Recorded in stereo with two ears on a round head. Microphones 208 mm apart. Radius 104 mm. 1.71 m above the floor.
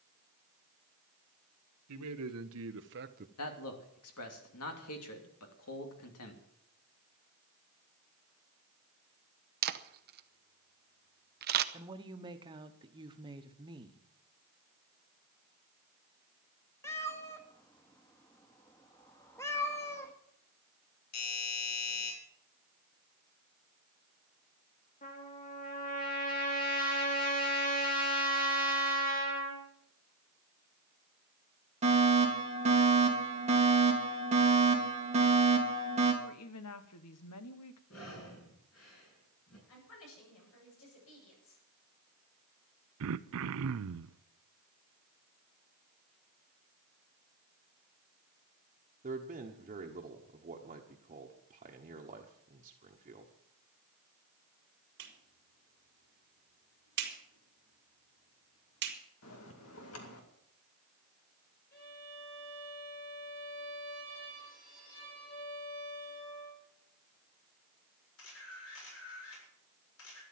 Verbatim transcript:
He made it indeed effective. That look expressed not hatred, but cold contempt. And what do you make out that you've made of me? There had been very little of what might be called pioneer life in Springfield.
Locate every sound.
1.9 s a man speaking: 75° right (ahead or behind), 1.8 m; by 3.3 s 35° right (ahead or behind), 0.9 m
3.4 s a man speaking: 70° left (ahead or behind), 3 m
9.6 s a camera shutter: 45° right (ahead or behind), 0.9 m
11.7 s a woman speaking: 20° right (ahead or behind), 1.1 m
16.8 s a cat meowing: 10° left (ahead or behind), 1.6 m
21.1 s a doorbell: 80° left, 6.5 m
25.0 s a trumpet: 35° left (ahead or behind), 3.5 m
31.8 s a fire alarm: 30° right (ahead or behind), 3 m
36.2 s a woman speaking: 75° left (ahead or behind), 1.3 m
37.9 s breathing: 70° left (ahead or behind), 9 m
39.7 s a woman speaking: 65° left (ahead or behind), 8.5 m
43.0 s throat clearing: 65° right (ahead or behind), 0.5 m
49.0 s a man speaking: 30° right (ahead or behind), 1.2 m
55.0 s a clap: 50° right (ahead or behind), 3.5 m
59.2 s a bell: 70° left (ahead or behind), 2.5 m
61.7 s a violin: 40° left (ahead or behind), 7.5 m
68.2 s a camera shutter: 70° left (ahead or behind), 7 m